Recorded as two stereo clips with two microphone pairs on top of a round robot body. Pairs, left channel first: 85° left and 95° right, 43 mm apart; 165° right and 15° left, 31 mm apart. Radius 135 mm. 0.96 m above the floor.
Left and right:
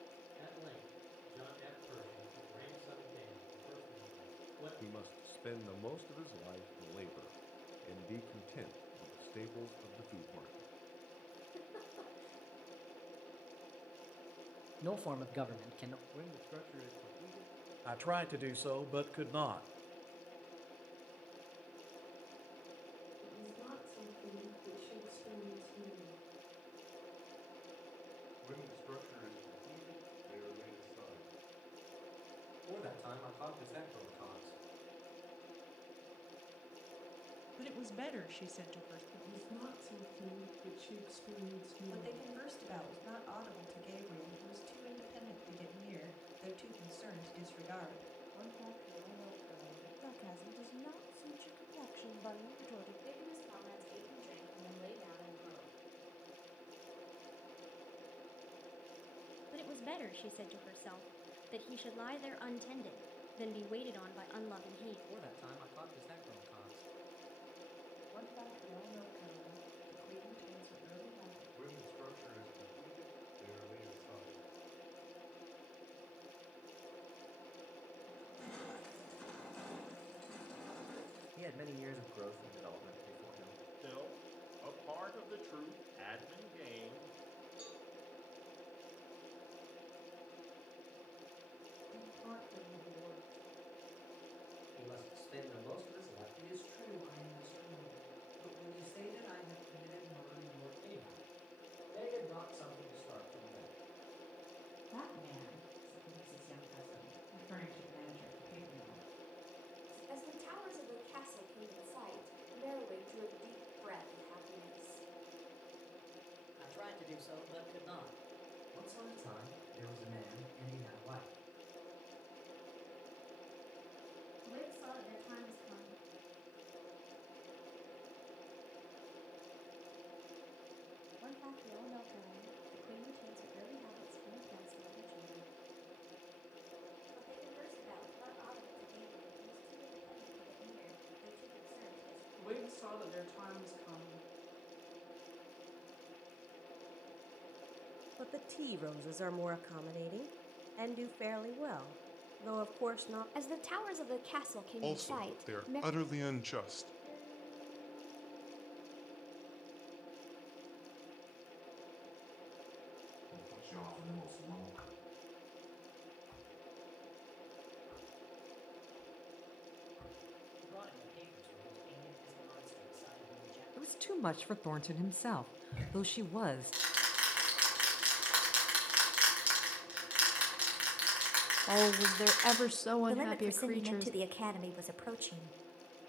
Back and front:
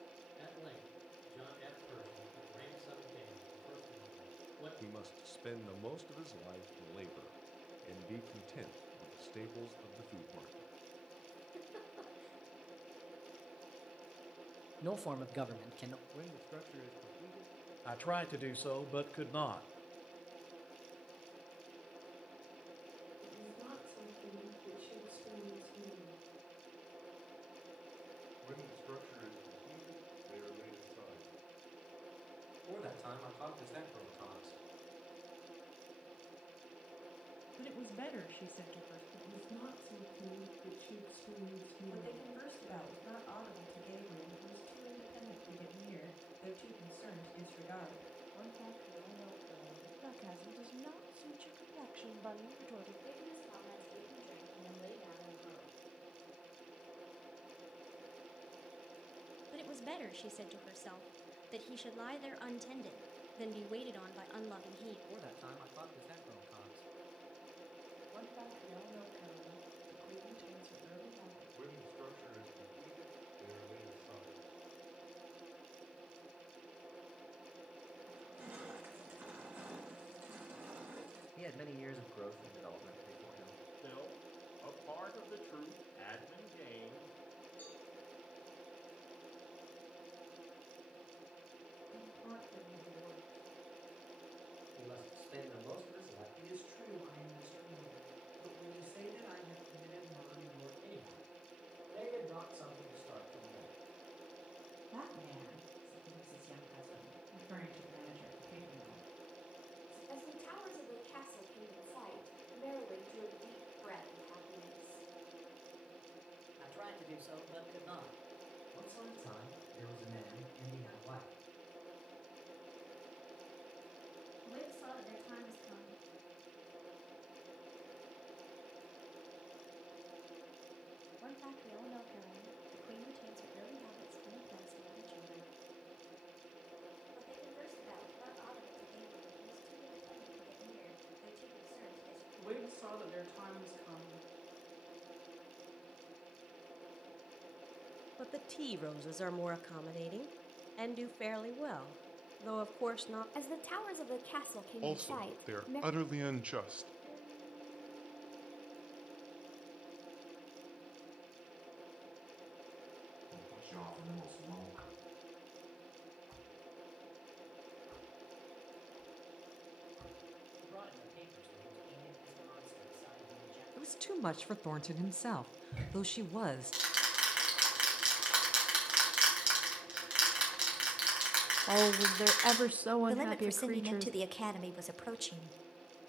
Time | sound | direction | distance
0.4 | a man speaking | 75° right | 5 m
4.8 | a man speaking | 105° left | 0.7 m
11.3 | a giggle | 90° left | 0.8 m
14.8 | a man speaking | 50° right | 0.9 m
16.1 | a man speaking | 55° right | 1.0 m
17.9 | a man speaking | 130° right | 0.6 m
23.2 | a woman speaking | 25° left | 5.5 m
28.4 | a man speaking | 15° right | 4 m
32.7 | a man speaking | 50° right | 3 m
37.6 | a woman speaking | 170° left | 0.9 m
39.1 | a woman speaking | 170° right | 2.5 m
41.9 | a woman speaking | 175° right | 2.5 m
48.3 | a woman speaking | 90° right | 1.3 m
50.0 | a woman speaking | 65° left | 0.9 m
53.0 | a woman speaking | 140° right | 4 m
59.5 | a woman speaking | 105° left | 0.9 m
65.1 | a man speaking | 20° right | 1.0 m
68.1 | a woman speaking | 45° left | 3.5 m
71.5 | a man speaking | 10° right | 3 m
78.1 | crushing | 10° left | 2 m
81.4 | a man speaking | 105° right | 1.3 m
83.8 | a man speaking | 165° right | 1.6 m
87.6 | a cowbell | 160° right | 1.8 m
91.9 | a woman speaking | straight behind | 1.8 m
94.8 | a man speaking | 5° left | 6 m
96.4 | a woman speaking | 30° left | 5.5 m
100.8 | a man speaking | 15° left | 5 m
104.9 | a woman speaking | 20° left | 2.5 m
110.1 | a woman speaking | 115° right | 4 m
116.6 | a man speaking | 15° right | 2 m
118.7 | a man speaking | 135° right | 5 m
124.5 | a woman speaking | 80° right | 6 m
131.2 | a woman speaking | 90° right | 1.5 m
137.1 | a woman speaking | 65° right | 5 m
142.4 | a woman speaking | 10° right | 4.5 m
148.2 | a woman speaking | 90° right | 0.5 m
153.3 | a woman speaking | 155° right | 0.8 m
154.8 | a man speaking | 5° right | 0.6 m
157.0 | a guitar | 35° right | 5.5 m
163.3 | a man speaking | 30° left | 6 m
164.8 | a whoosh | 25° left | 1.5 m
170.6 | a man speaking | 10° right | 3 m
173.8 | a woman speaking | 130° left | 0.6 m
175.7 | ticking | 40° right | 3 m
181.7 | a woman speaking | 5° left | 0.6 m
183.1 | a woman speaking | 70° right | 0.9 m